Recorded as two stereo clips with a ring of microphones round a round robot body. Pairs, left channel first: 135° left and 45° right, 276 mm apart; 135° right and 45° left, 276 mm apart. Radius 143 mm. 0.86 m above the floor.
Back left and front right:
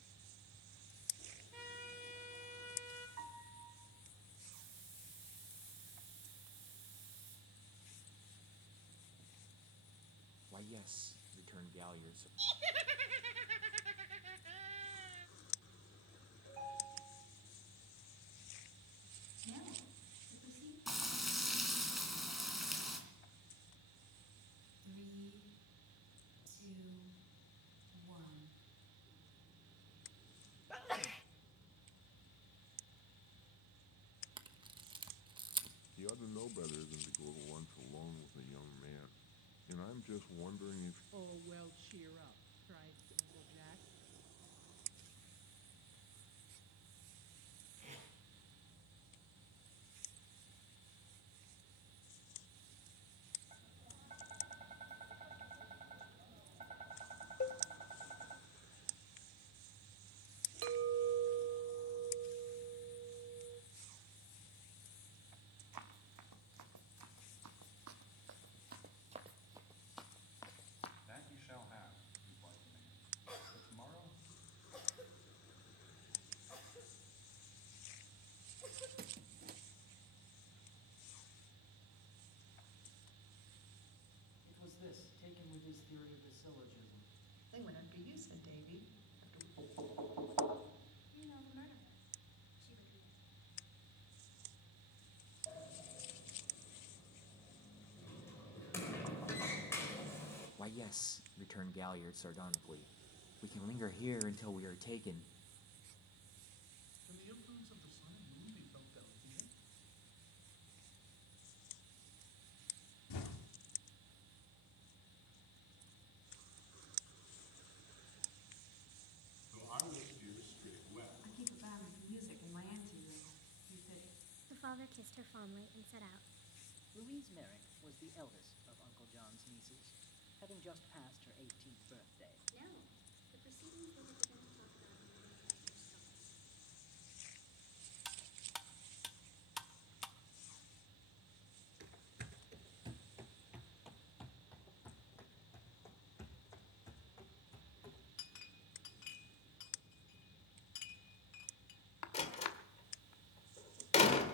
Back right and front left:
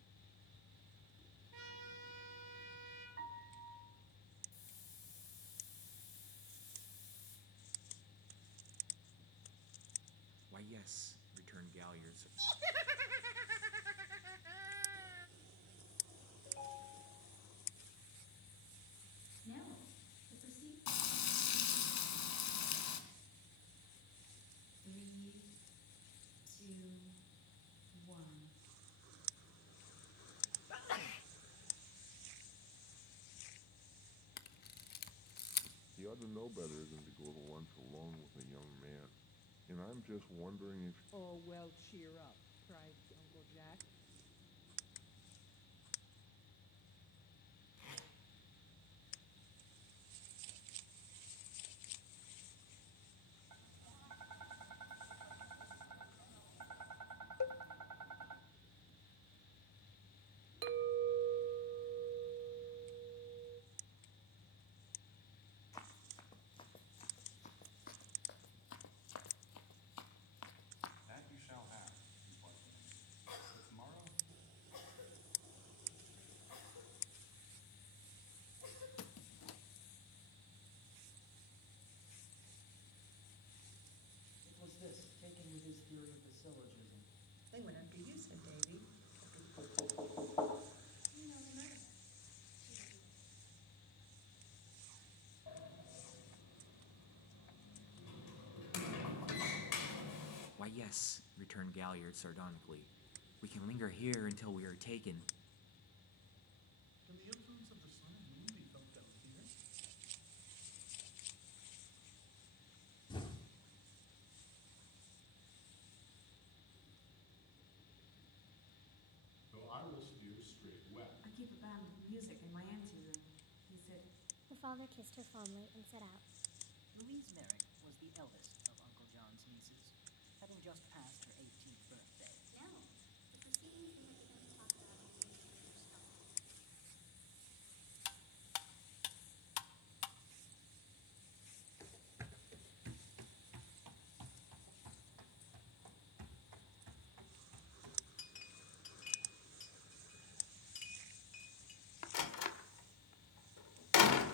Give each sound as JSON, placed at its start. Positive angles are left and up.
{"t": 1.5, "sound": "a trumpet", "azimuth_deg": 40, "distance_m": 5.0}
{"t": 3.2, "sound": "a piano", "azimuth_deg": -5, "distance_m": 3.5}
{"t": 4.5, "sound": "a hiss", "azimuth_deg": -80, "distance_m": 9.5}
{"t": 10.5, "sound": "a man speaking", "azimuth_deg": 20, "distance_m": 1.1}
{"t": 12.4, "sound": "laughter", "azimuth_deg": -20, "distance_m": 0.7}
{"t": 16.4, "sound": "a ringtone", "azimuth_deg": -80, "distance_m": 7.5}
{"t": 19.4, "sound": "a woman speaking", "azimuth_deg": -85, "distance_m": 6.5}
{"t": 20.9, "sound": "frying", "azimuth_deg": -135, "distance_m": 3.5}
{"t": 24.8, "sound": "a woman speaking", "azimuth_deg": -75, "distance_m": 6.0}
{"t": 30.7, "sound": "a sneeze", "azimuth_deg": -135, "distance_m": 1.1}
{"t": 34.4, "sound": "a camera shutter", "azimuth_deg": -105, "distance_m": 1.2}
{"t": 36.0, "sound": "a man speaking", "azimuth_deg": 130, "distance_m": 0.5}
{"t": 41.1, "sound": "a woman speaking", "azimuth_deg": -60, "distance_m": 0.7}
{"t": 47.8, "sound": "tape being pulled", "azimuth_deg": -110, "distance_m": 9.0}
{"t": 53.5, "sound": "tapping", "azimuth_deg": 20, "distance_m": 2.5}
{"t": 57.4, "sound": "a cowbell", "azimuth_deg": -170, "distance_m": 1.0}
{"t": 60.6, "sound": "a clink", "azimuth_deg": -5, "distance_m": 0.8}
{"t": 65.7, "sound": "running footsteps", "azimuth_deg": -55, "distance_m": 2.5}
{"t": 71.0, "sound": "a man speaking", "azimuth_deg": -135, "distance_m": 7.0}
{"t": 73.3, "sound": "a cough", "azimuth_deg": -140, "distance_m": 4.0}
{"t": 79.0, "sound": "a squeak", "azimuth_deg": -100, "distance_m": 0.9}
{"t": 84.5, "sound": "a man speaking", "azimuth_deg": 160, "distance_m": 5.5}
{"t": 87.5, "sound": "a woman speaking", "azimuth_deg": -5, "distance_m": 3.5}
{"t": 89.6, "sound": "knocking", "azimuth_deg": -60, "distance_m": 5.0}
{"t": 91.1, "sound": "a woman speaking", "azimuth_deg": 170, "distance_m": 5.5}
{"t": 95.5, "sound": "a sliding door", "azimuth_deg": -145, "distance_m": 5.0}
{"t": 100.6, "sound": "a man speaking", "azimuth_deg": -150, "distance_m": 1.0}
{"t": 107.1, "sound": "a man speaking", "azimuth_deg": 0, "distance_m": 3.5}
{"t": 113.1, "sound": "an explosion", "azimuth_deg": 150, "distance_m": 1.3}
{"t": 119.5, "sound": "a man speaking", "azimuth_deg": -65, "distance_m": 7.5}
{"t": 121.2, "sound": "a woman speaking", "azimuth_deg": 175, "distance_m": 6.5}
{"t": 124.5, "sound": "a woman speaking", "azimuth_deg": -20, "distance_m": 0.8}
{"t": 126.9, "sound": "a man speaking", "azimuth_deg": 50, "distance_m": 1.4}
{"t": 132.5, "sound": "a woman speaking", "azimuth_deg": 10, "distance_m": 3.5}
{"t": 138.1, "sound": "cutlery clinking", "azimuth_deg": -135, "distance_m": 0.6}
{"t": 141.8, "sound": "running footsteps", "azimuth_deg": -60, "distance_m": 0.9}
{"t": 148.2, "sound": "a clink", "azimuth_deg": 160, "distance_m": 1.3}
{"t": 152.1, "sound": "a door slam", "azimuth_deg": -155, "distance_m": 1.7}